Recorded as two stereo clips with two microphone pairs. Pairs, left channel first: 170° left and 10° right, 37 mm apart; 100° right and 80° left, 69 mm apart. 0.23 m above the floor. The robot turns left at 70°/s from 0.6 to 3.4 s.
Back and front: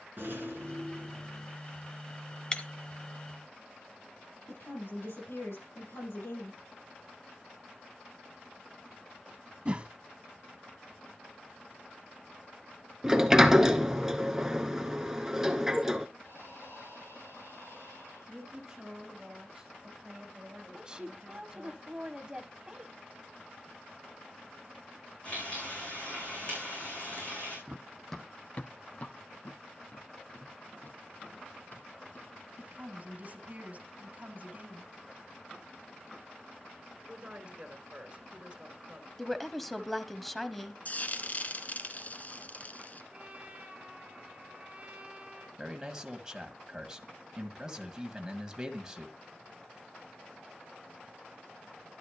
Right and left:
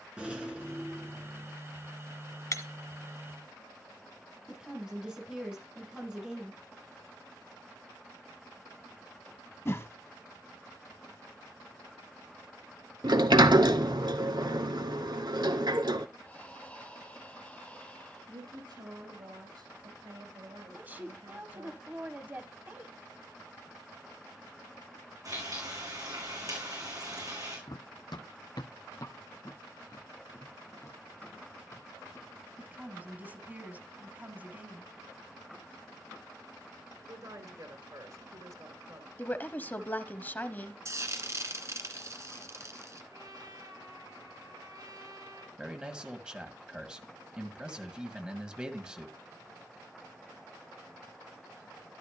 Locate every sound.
0.2 s a rattle: 10° left, 3.5 m; by 1.6 s 60° right, 3.5 m
2.5 s breaking glass: 120° right, 1.3 m; by 2.6 s 130° right, 1.3 m
4.5 s a woman speaking: 160° left, 8 m
9.7 s a whoosh: 55° right, 0.7 m
13.0 s a sliding door: 70° left, 0.8 m
16.2 s breathing: 170° right, 7.5 m
18.3 s a woman speaking: 65° left, 4.5 m
20.7 s a woman speaking: 40° left, 1.0 m
25.2 s frying: 115° left, 6 m
27.7 s running footsteps: 70° right, 0.5 m; by 32.3 s 155° right, 4 m
32.6 s a woman speaking: 25° left, 2 m
37.1 s a woman speaking: 55° left, 3 m
39.2 s a woman speaking: 105° right, 1.0 m
40.9 s frying: 130° left, 1.3 m
43.1 s a trumpet: 50° left, 3.5 m
45.6 s a man speaking: 30° left, 1.6 m